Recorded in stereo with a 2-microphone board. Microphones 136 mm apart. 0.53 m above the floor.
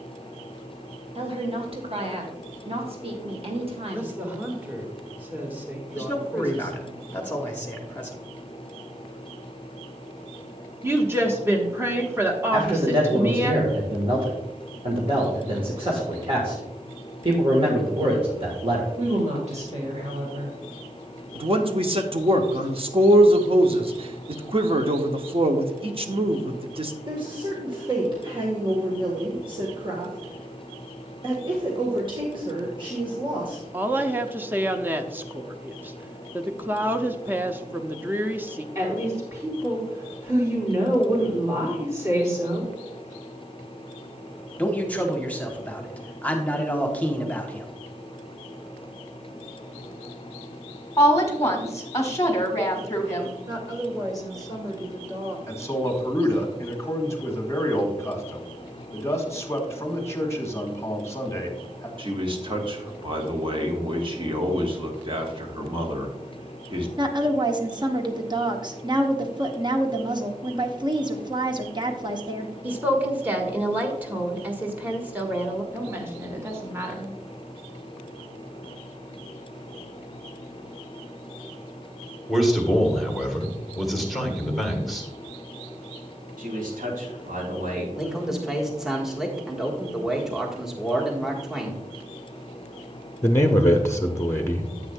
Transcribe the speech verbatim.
Tell her not to cry out, not speak me any time. Unless the hunter says Saint John. Just don't worry about it. That's all I say at present. You've just been praying for the opposite After the dead one's hair had been melted, and the bell had been successfully cast, people remembered the words of that letter. We will not despair, however. But once we set to work on scores of hoses, it quivered over the floor with each move of the disc. There's a certain fate hanging over Lily, said Kraft. And if it overtakes her, she is lost. All I have to say on that score is that the cloud has passed from the dreary sea. At least people who you know wouldn't lie say so. Don't you trouble yourself about it. I'm not at all keen about him. All at once, a shudder ran through him. Not otherwise in summer to the dawn. At Sola Peruta, in accordance with a very old custom, the dust swept from the churches on Palm Sunday. She was touched by the way in which he always looked after her mother. His Not otherwise in summer did the dogs, now with the foot, now with the muzzle, when by fleas or flies or gadflies there. He spoke instead in a light tone as his pen still ran along. Don't mention it, it doesn't matter. Worst of all, however, was the strike in the banks. She was touched by the way Lincoln displaced Sam Slick and opened the way to Artemis Ward and Mark Twain. The name of it, said the lady,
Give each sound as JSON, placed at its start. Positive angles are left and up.
{"t": 1.1, "sound": "a woman speaking", "side_deg": -45, "distance_m": 1.6}
{"t": 3.9, "sound": "a man speaking", "side_deg": -15, "distance_m": 2.0}
{"t": 6.0, "sound": "a man speaking", "side_deg": 15, "distance_m": 1.0}
{"t": 10.8, "sound": "a woman speaking", "side_deg": -20, "distance_m": 1.2}
{"t": 12.5, "sound": "a man speaking", "side_deg": -40, "distance_m": 1.6}
{"t": 19.0, "sound": "a woman speaking", "side_deg": -55, "distance_m": 1.9}
{"t": 21.4, "sound": "a man speaking", "side_deg": -45, "distance_m": 1.0}
{"t": 27.1, "sound": "a woman speaking", "side_deg": -35, "distance_m": 1.5}
{"t": 33.7, "sound": "a woman speaking", "side_deg": -15, "distance_m": 0.6}
{"t": 38.8, "sound": "a woman speaking", "side_deg": -20, "distance_m": 3.5}
{"t": 44.6, "sound": "a man speaking", "side_deg": 10, "distance_m": 1.1}
{"t": 51.0, "sound": "a woman speaking", "side_deg": 20, "distance_m": 1.6}
{"t": 53.5, "sound": "a woman speaking", "side_deg": -25, "distance_m": 2.5}
{"t": 55.5, "sound": "a man speaking", "side_deg": 20, "distance_m": 1.7}
{"t": 62.0, "sound": "a man speaking", "side_deg": -40, "distance_m": 1.5}
{"t": 67.0, "sound": "a woman speaking", "side_deg": -35, "distance_m": 1.0}
{"t": 72.6, "sound": "a woman speaking", "side_deg": -15, "distance_m": 1.4}
{"t": 75.7, "sound": "a woman speaking", "side_deg": -20, "distance_m": 1.5}
{"t": 82.3, "sound": "a man speaking", "side_deg": 0, "distance_m": 1.7}
{"t": 86.4, "sound": "a man speaking", "side_deg": -80, "distance_m": 3.5}
{"t": 88.0, "sound": "a man speaking", "side_deg": -5, "distance_m": 1.4}
{"t": 93.2, "sound": "a man speaking", "side_deg": 20, "distance_m": 0.7}